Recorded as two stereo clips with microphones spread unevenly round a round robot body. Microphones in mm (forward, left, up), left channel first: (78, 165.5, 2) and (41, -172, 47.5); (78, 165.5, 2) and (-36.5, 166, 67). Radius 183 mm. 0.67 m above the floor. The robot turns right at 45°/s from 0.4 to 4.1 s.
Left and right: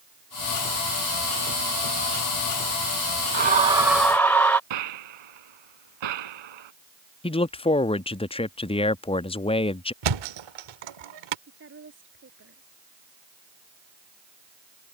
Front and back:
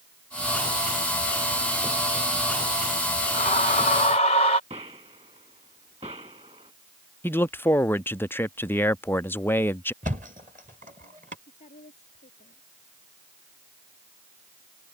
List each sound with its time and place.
3.3 s a scream: 35° right; by 4.6 s straight ahead
4.7 s a gunshot: 110° right
7.2 s a man speaking: 20° left
10.0 s a thud: 120° right
11.5 s a woman speaking: 40° right